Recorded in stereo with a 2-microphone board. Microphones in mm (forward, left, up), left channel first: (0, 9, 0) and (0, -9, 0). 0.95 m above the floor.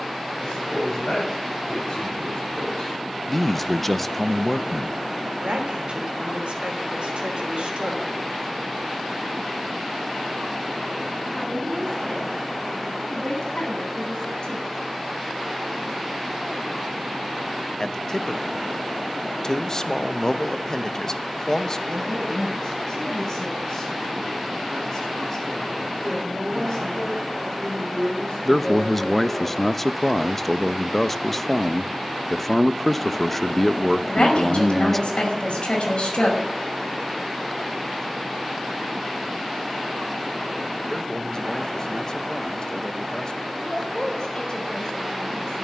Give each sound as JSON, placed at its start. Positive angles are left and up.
{"t": 0.4, "sound": "a man speaking", "side_deg": 45, "distance_m": 5.0}
{"t": 3.3, "sound": "a man speaking", "side_deg": 10, "distance_m": 0.5}
{"t": 5.3, "sound": "a woman speaking", "side_deg": -75, "distance_m": 3.0}
{"t": 11.3, "sound": "a woman speaking", "side_deg": 30, "distance_m": 8.0}
{"t": 13.1, "sound": "a woman speaking", "side_deg": 50, "distance_m": 8.5}
{"t": 17.8, "sound": "a man speaking", "side_deg": 30, "distance_m": 0.7}
{"t": 21.9, "sound": "a man speaking", "side_deg": 35, "distance_m": 8.5}
{"t": 26.0, "sound": "a woman speaking", "side_deg": 85, "distance_m": 4.5}
{"t": 28.4, "sound": "a man speaking", "side_deg": 10, "distance_m": 0.5}
{"t": 34.1, "sound": "a woman speaking", "side_deg": 70, "distance_m": 5.0}
{"t": 40.9, "sound": "a man speaking", "side_deg": 40, "distance_m": 1.0}
{"t": 43.5, "sound": "a woman speaking", "side_deg": 45, "distance_m": 4.0}